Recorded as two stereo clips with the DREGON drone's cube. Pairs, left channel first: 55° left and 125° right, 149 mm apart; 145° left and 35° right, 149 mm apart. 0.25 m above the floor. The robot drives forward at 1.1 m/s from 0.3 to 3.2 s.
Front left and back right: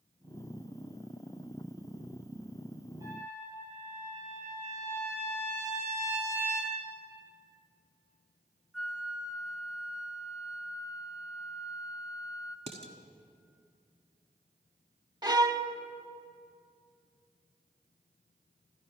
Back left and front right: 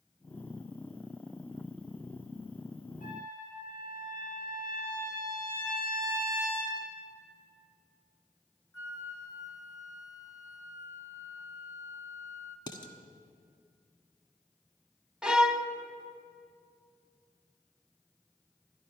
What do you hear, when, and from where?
3.0 s a trumpet: 170° left, 5 m
8.7 s a flute: 160° left, 0.8 m
12.7 s dishes clattering: 160° right, 1.3 m
15.2 s a violin: 110° right, 0.5 m